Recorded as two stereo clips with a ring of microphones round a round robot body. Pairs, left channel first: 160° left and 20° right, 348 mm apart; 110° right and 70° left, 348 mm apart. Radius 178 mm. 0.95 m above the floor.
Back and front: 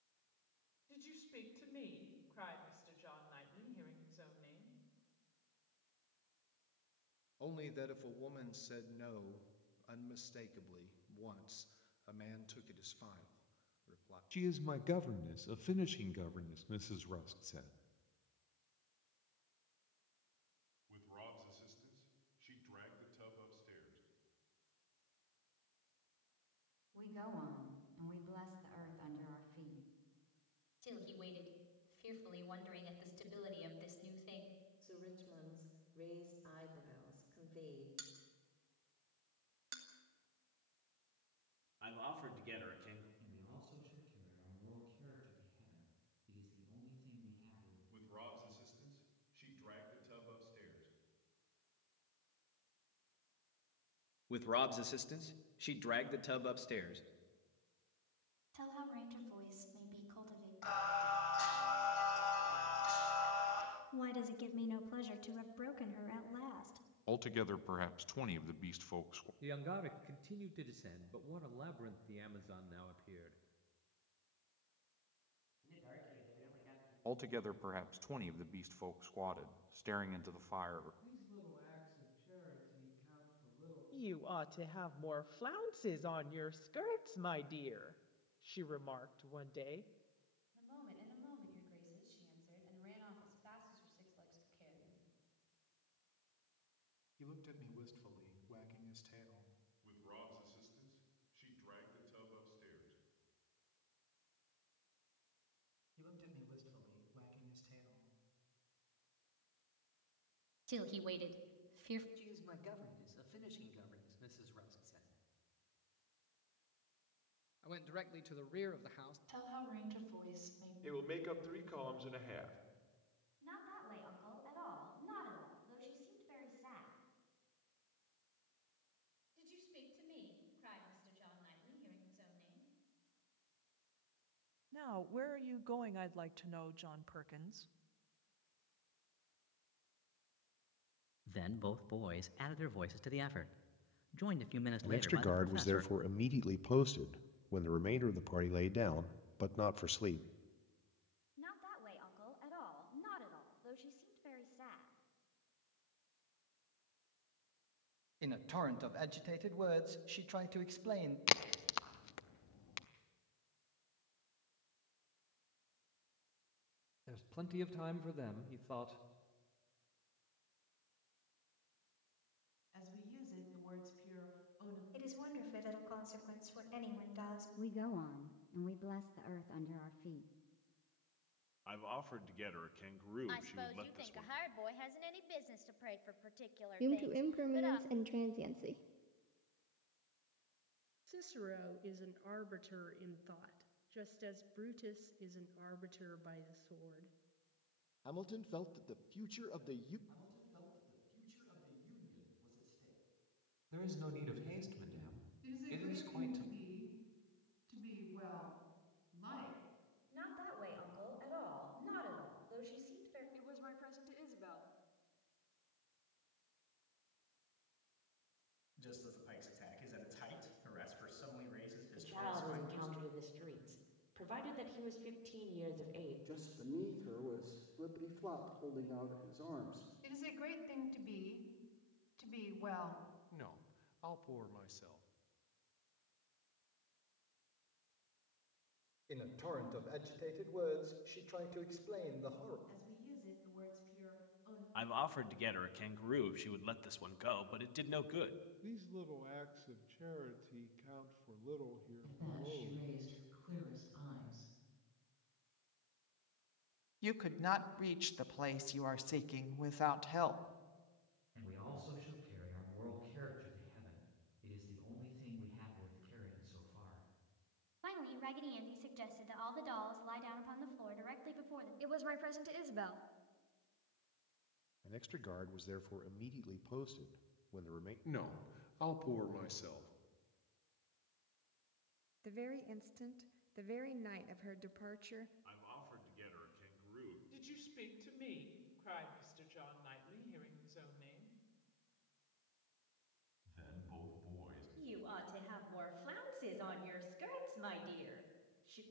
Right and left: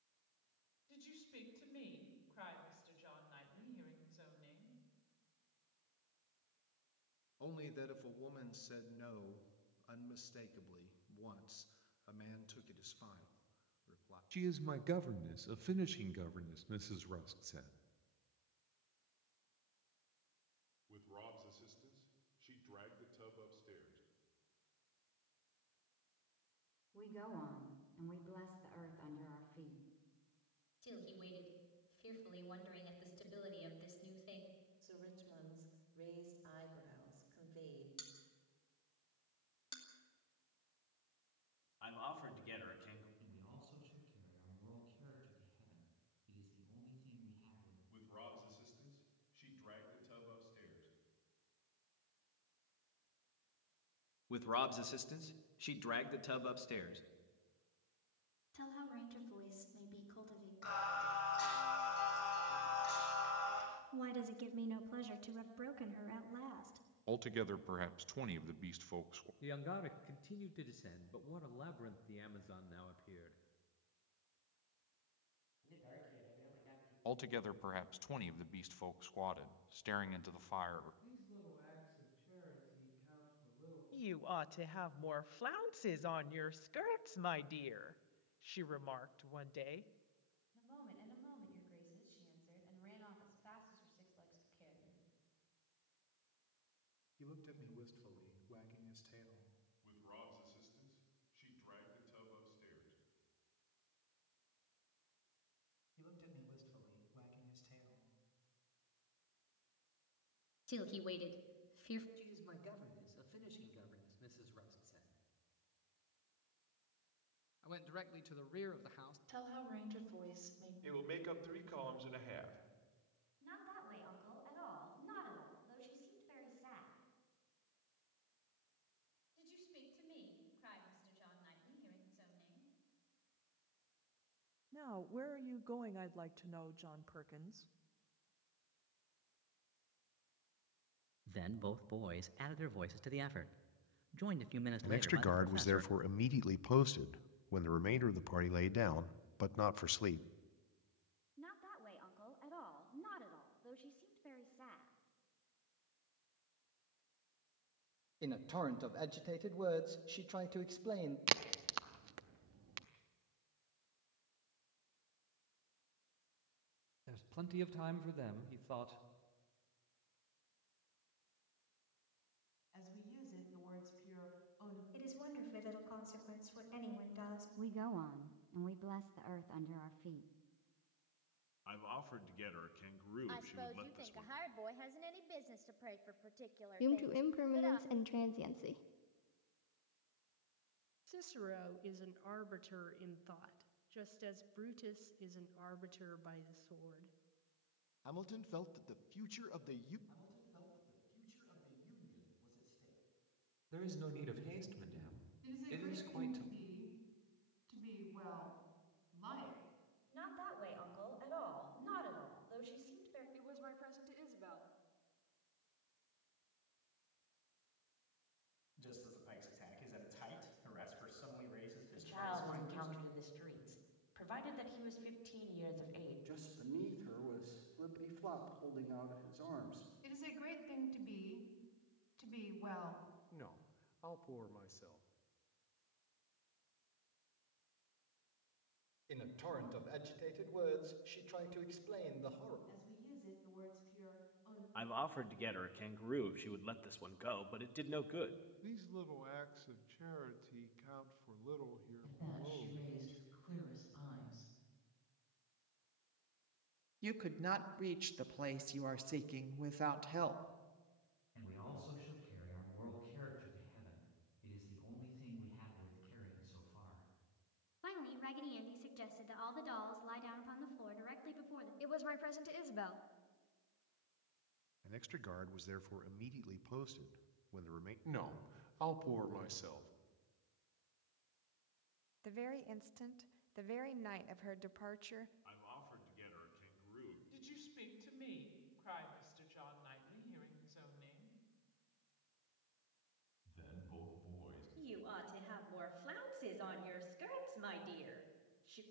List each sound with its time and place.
0.9 s a woman speaking: 120° right, 4.5 m
7.4 s a man speaking: 150° right, 1.4 m
14.3 s a man speaking: 105° left, 0.9 m
20.9 s a man speaking: 10° right, 3.5 m
26.9 s a woman speaking: 30° right, 3 m
30.8 s a woman speaking: 165° right, 5 m
34.8 s a woman speaking: 50° left, 3.5 m
38.0 s a bell: 40° right, 2.5 m
41.8 s a man speaking: 85° right, 2.5 m
43.2 s a man speaking: 40° left, 9.5 m
47.9 s a man speaking: 85° right, 5.5 m
54.3 s a man speaking: 145° right, 1.2 m
58.5 s a woman speaking: 55° right, 3.5 m
60.6 s singing: 165° right, 8.5 m
63.9 s a woman speaking: 115° left, 1.6 m
67.1 s a man speaking: 120° left, 0.7 m
69.4 s a man speaking: 70° right, 0.8 m
75.6 s a man speaking: 110° right, 7.5 m
77.0 s a man speaking: 105° right, 0.7 m
81.0 s a man speaking: 120° right, 8 m
83.9 s a woman speaking: 125° right, 0.5 m
90.5 s a woman speaking: 30° right, 7 m
97.2 s a man speaking: 165° right, 3 m
99.8 s a man speaking: 75° right, 5 m
106.0 s a man speaking: 75° right, 5 m
110.7 s a woman speaking: 60° right, 1.5 m
112.2 s a man speaking: 160° right, 3 m
117.6 s a man speaking: 150° right, 0.9 m
119.3 s a woman speaking: 10° left, 3.5 m
120.8 s a man speaking: 65° left, 3 m
123.4 s a woman speaking: 15° left, 6.5 m
129.4 s a woman speaking: 90° right, 5.5 m
134.7 s a woman speaking: 15° right, 0.6 m
141.3 s a man speaking: 115° left, 0.6 m
144.8 s a man speaking: 130° right, 0.5 m
151.4 s a woman speaking: 160° left, 2 m
158.2 s a man speaking: 10° right, 1.2 m
161.3 s a crack: 115° left, 0.6 m
167.1 s a man speaking: 70° left, 0.9 m
172.7 s a woman speaking: 145° right, 6.5 m
174.9 s a woman speaking: 160° right, 4.5 m
177.6 s a woman speaking: 95° left, 0.7 m
181.7 s a man speaking: 115° right, 1.0 m
183.3 s a woman speaking: 150° left, 1.1 m
186.8 s a woman speaking: 85° right, 0.6 m
191.1 s a woman speaking: 35° left, 1.0 m
198.1 s a man speaking: 130° right, 0.8 m
200.1 s a man speaking: 70° right, 7.5 m
203.7 s a man speaking: 15° left, 4 m
205.4 s a woman speaking: 35° left, 9.5 m
210.1 s a woman speaking: 40° left, 5 m
213.3 s a woman speaking: 110° left, 1.9 m
218.8 s a man speaking: 145° right, 5.5 m
222.0 s a woman speaking: 95° right, 2.5 m
226.2 s a man speaking: 55° left, 3 m
230.0 s a woman speaking: 160° right, 3.5 m
233.3 s a man speaking: 165° left, 1.1 m
239.1 s a man speaking: 55° left, 3 m
242.7 s a woman speaking: 145° right, 9.5 m
244.8 s a man speaking: 165° left, 1.2 m
248.6 s a man speaking: 45° left, 1.2 m
252.0 s a woman speaking: 75° right, 5.5 m
257.0 s a woman speaking: 135° left, 1.2 m
261.4 s a man speaking: 80° right, 4 m
267.8 s a woman speaking: 60° right, 2 m
271.8 s a woman speaking: 70° right, 1.1 m
274.8 s a man speaking: 85° left, 0.9 m
278.1 s a man speaking: 95° left, 1.4 m
282.2 s a woman speaking: 40° left, 0.8 m
285.4 s a man speaking: 75° right, 2.5 m
287.3 s a woman speaking: 135° right, 3.5 m
293.4 s a man speaking: 40° right, 6.5 m
294.8 s a woman speaking: 20° left, 3 m